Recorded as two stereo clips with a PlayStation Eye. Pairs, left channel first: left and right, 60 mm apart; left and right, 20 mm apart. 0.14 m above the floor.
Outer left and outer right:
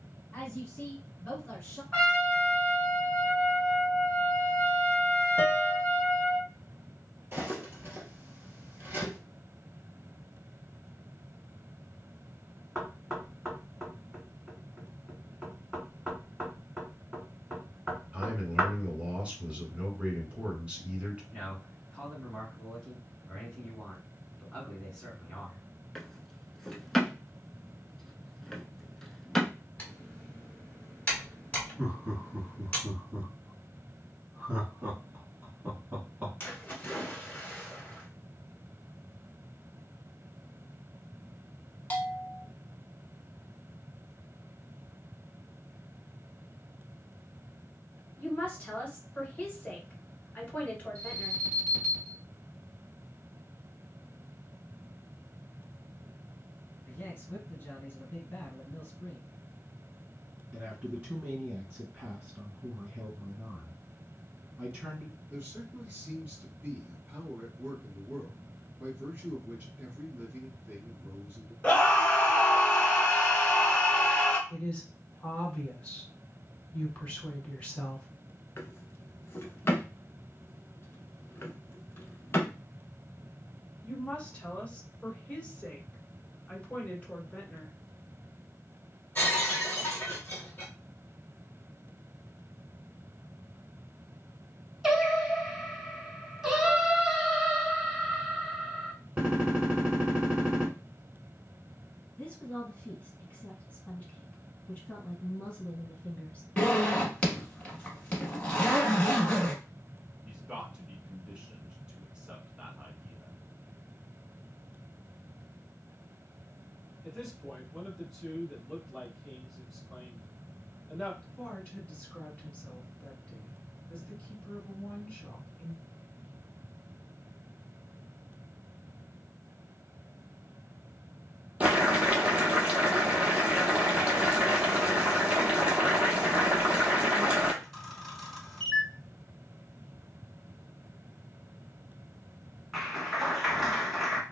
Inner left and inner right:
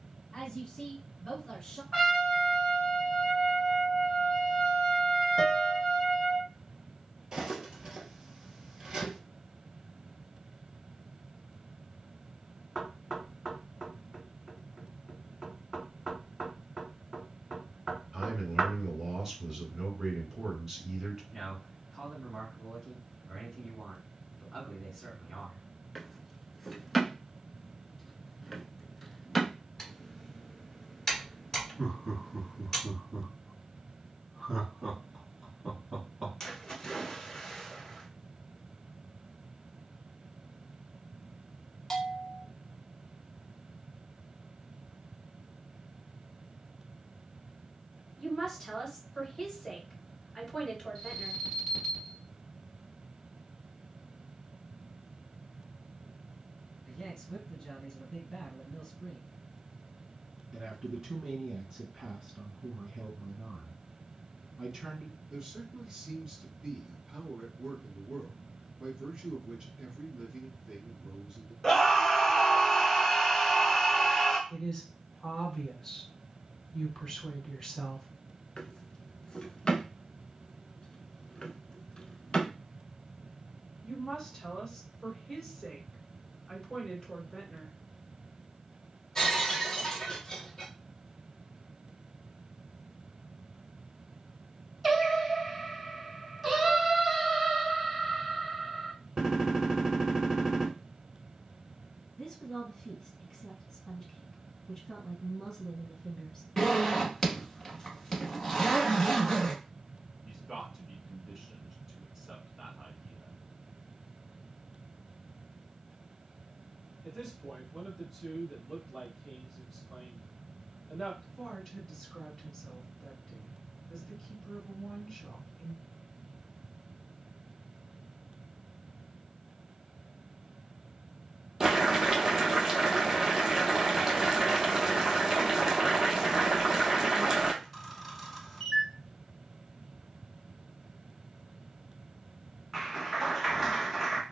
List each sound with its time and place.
0.3 s a woman speaking: 20° left (ahead or behind), 1.1 m
1.9 s a trumpet: 15° left (ahead or behind), 1.7 m
5.4 s a piano: 40° left (ahead or behind), 0.5 m
7.3 s cutlery clinking: 35° right (ahead or behind), 1.3 m
12.8 s knocking: 5° right (ahead or behind), 1.5 m
18.1 s a man speaking: 25° right (ahead or behind), 1.4 m
21.3 s a man speaking: 5° left (ahead or behind), 1.8 m
25.9 s a drawer: 10° left (ahead or behind), 0.6 m
29.8 s typing on a keyboard: 25° left (ahead or behind), 1.3 m
31.8 s laughter: 35° right (ahead or behind), 1.2 m
36.4 s a splash: 30° left (ahead or behind), 1.1 m
41.9 s a bell: 25° left (ahead or behind), 0.5 m
48.2 s a woman speaking: 25° left (ahead or behind), 1.5 m
51.0 s an alarm: 20° left (ahead or behind), 1.3 m
56.8 s a man speaking: 35° left (ahead or behind), 1.4 m
60.5 s a man speaking: 20° right (ahead or behind), 1.9 m
65.3 s a man speaking: 25° right (ahead or behind), 1.5 m
71.6 s a scream: 25° left (ahead or behind), 1.2 m
74.5 s a woman speaking: 20° left (ahead or behind), 1.2 m
78.6 s a drawer: 40° left (ahead or behind), 0.6 m
83.8 s a woman speaking: 20° left (ahead or behind), 1.2 m
89.2 s breaking glass: 30° left (ahead or behind), 1.0 m
94.8 s singing: 10° right (ahead or behind), 0.8 m
99.2 s a gunshot: 20° right (ahead or behind), 1.2 m
102.2 s a woman speaking: 25° left (ahead or behind), 1.6 m
106.6 s a zipper: 20° left (ahead or behind), 1.2 m
110.2 s a man speaking: 15° right (ahead or behind), 1.2 m
117.0 s a man speaking: 5° left (ahead or behind), 1.0 m
121.2 s a woman speaking: 20° left (ahead or behind), 1.7 m
131.6 s boiling: 25° right (ahead or behind), 0.7 m
137.6 s a camera shutter: 5° left (ahead or behind), 1.0 m
142.7 s a clap: 5° right (ahead or behind), 0.9 m